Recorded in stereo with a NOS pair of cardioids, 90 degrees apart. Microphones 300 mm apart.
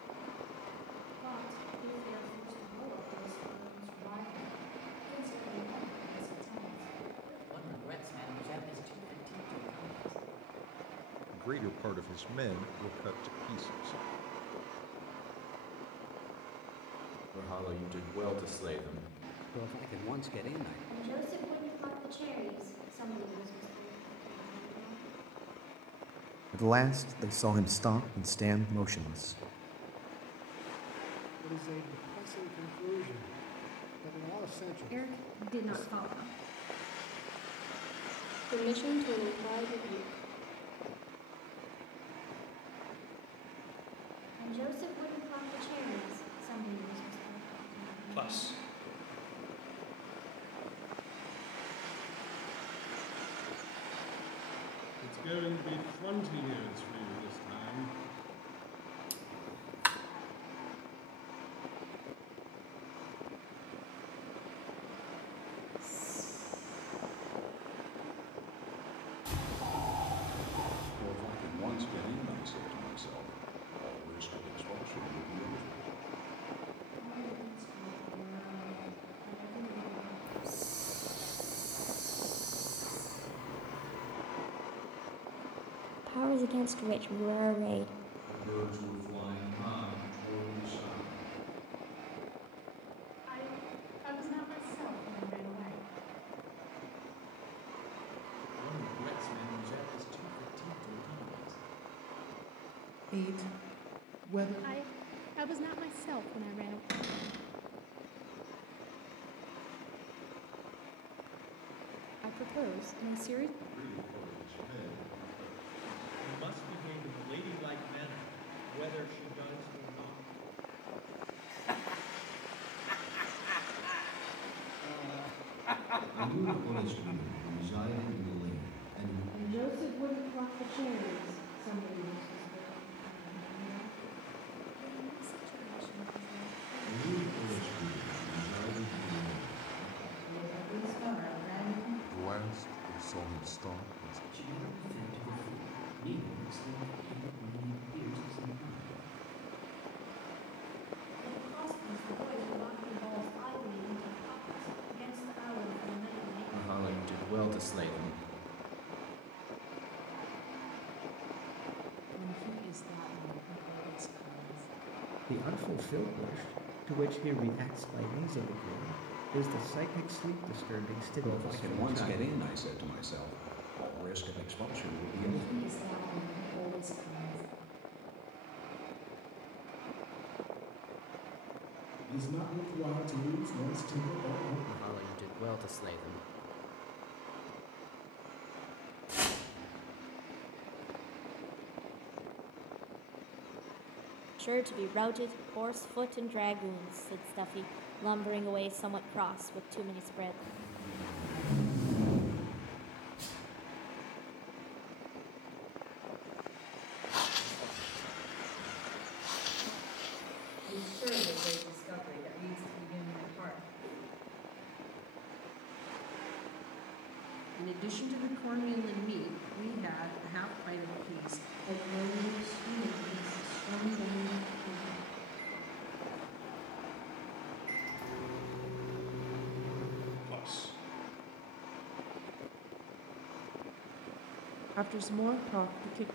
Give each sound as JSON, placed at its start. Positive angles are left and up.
{"t": 1.2, "sound": "a woman speaking", "azimuth_deg": -65, "distance_m": 3.5}
{"t": 7.5, "sound": "a man speaking", "azimuth_deg": 5, "distance_m": 3.0}
{"t": 11.3, "sound": "a man speaking", "azimuth_deg": -55, "distance_m": 0.6}
{"t": 17.3, "sound": "a man speaking", "azimuth_deg": -5, "distance_m": 2.0}
{"t": 19.5, "sound": "a man speaking", "azimuth_deg": 30, "distance_m": 0.8}
{"t": 20.9, "sound": "a woman speaking", "azimuth_deg": -65, "distance_m": 4.0}
{"t": 26.5, "sound": "a man speaking", "azimuth_deg": -10, "distance_m": 0.5}
{"t": 31.4, "sound": "a man speaking", "azimuth_deg": 25, "distance_m": 0.9}
{"t": 34.9, "sound": "a woman speaking", "azimuth_deg": -40, "distance_m": 1.7}
{"t": 38.5, "sound": "a woman speaking", "azimuth_deg": 20, "distance_m": 1.3}
{"t": 44.4, "sound": "a woman speaking", "azimuth_deg": -65, "distance_m": 2.0}
{"t": 48.1, "sound": "a man speaking", "azimuth_deg": 45, "distance_m": 1.0}
{"t": 55.0, "sound": "a man speaking", "azimuth_deg": 30, "distance_m": 1.8}
{"t": 59.1, "sound": "a pop", "azimuth_deg": -5, "distance_m": 0.6}
{"t": 65.8, "sound": "whispering", "azimuth_deg": -45, "distance_m": 6.5}
{"t": 69.2, "sound": "a bird", "azimuth_deg": -15, "distance_m": 4.0}
{"t": 71.0, "sound": "a man speaking", "azimuth_deg": -15, "distance_m": 1.8}
{"t": 76.9, "sound": "a woman speaking", "azimuth_deg": -65, "distance_m": 2.5}
{"t": 80.2, "sound": "a hiss", "azimuth_deg": -50, "distance_m": 1.2}
{"t": 86.1, "sound": "a woman speaking", "azimuth_deg": -20, "distance_m": 0.6}
{"t": 88.3, "sound": "a man speaking", "azimuth_deg": -55, "distance_m": 5.0}
{"t": 93.3, "sound": "a woman speaking", "azimuth_deg": 0, "distance_m": 6.0}
{"t": 98.6, "sound": "a man speaking", "azimuth_deg": -40, "distance_m": 2.0}
{"t": 103.1, "sound": "a woman speaking", "azimuth_deg": -30, "distance_m": 1.2}
{"t": 104.6, "sound": "a woman speaking", "azimuth_deg": -30, "distance_m": 0.5}
{"t": 106.9, "sound": "a cupboard door", "azimuth_deg": -35, "distance_m": 1.5}
{"t": 112.2, "sound": "a woman speaking", "azimuth_deg": -70, "distance_m": 0.8}
{"t": 113.6, "sound": "a man speaking", "azimuth_deg": -40, "distance_m": 3.5}
{"t": 116.2, "sound": "a woman speaking", "azimuth_deg": -40, "distance_m": 2.5}
{"t": 121.5, "sound": "laughter", "azimuth_deg": 10, "distance_m": 1.0}
{"t": 126.1, "sound": "a man speaking", "azimuth_deg": -65, "distance_m": 2.5}
{"t": 129.3, "sound": "a woman speaking", "azimuth_deg": -25, "distance_m": 2.5}
{"t": 134.8, "sound": "a woman speaking", "azimuth_deg": 15, "distance_m": 2.0}
{"t": 136.8, "sound": "a man speaking", "azimuth_deg": -55, "distance_m": 2.0}
{"t": 140.0, "sound": "a woman speaking", "azimuth_deg": -20, "distance_m": 7.0}
{"t": 142.0, "sound": "a man speaking", "azimuth_deg": 10, "distance_m": 0.8}
{"t": 144.3, "sound": "a man speaking", "azimuth_deg": -15, "distance_m": 5.0}
{"t": 151.2, "sound": "a woman speaking", "azimuth_deg": 5, "distance_m": 6.5}
{"t": 156.5, "sound": "a man speaking", "azimuth_deg": -50, "distance_m": 1.6}
{"t": 162.2, "sound": "a woman speaking", "azimuth_deg": -60, "distance_m": 1.2}
{"t": 165.3, "sound": "a man speaking", "azimuth_deg": -40, "distance_m": 1.2}
{"t": 171.2, "sound": "a man speaking", "azimuth_deg": -30, "distance_m": 1.6}
{"t": 175.2, "sound": "a woman speaking", "azimuth_deg": -40, "distance_m": 6.5}
{"t": 182.1, "sound": "a man speaking", "azimuth_deg": 15, "distance_m": 4.0}
{"t": 184.7, "sound": "a man speaking", "azimuth_deg": 50, "distance_m": 0.6}
{"t": 189.1, "sound": "a whoosh", "azimuth_deg": -5, "distance_m": 1.8}
{"t": 194.4, "sound": "a woman speaking", "azimuth_deg": -20, "distance_m": 0.6}
{"t": 200.4, "sound": "tape being pulled", "azimuth_deg": -30, "distance_m": 5.0}
{"t": 207.1, "sound": "breathing", "azimuth_deg": 50, "distance_m": 0.5}
{"t": 210.6, "sound": "a woman speaking", "azimuth_deg": -5, "distance_m": 5.5}
{"t": 213.7, "sound": "a whoosh", "azimuth_deg": -20, "distance_m": 4.0}
{"t": 217.6, "sound": "a woman speaking", "azimuth_deg": -45, "distance_m": 1.6}
{"t": 221.7, "sound": "a woman speaking", "azimuth_deg": -15, "distance_m": 3.0}
{"t": 225.3, "sound": "a microwave", "azimuth_deg": -60, "distance_m": 3.5}
{"t": 230.3, "sound": "a man speaking", "azimuth_deg": 15, "distance_m": 1.9}
{"t": 234.8, "sound": "a woman speaking", "azimuth_deg": -40, "distance_m": 0.7}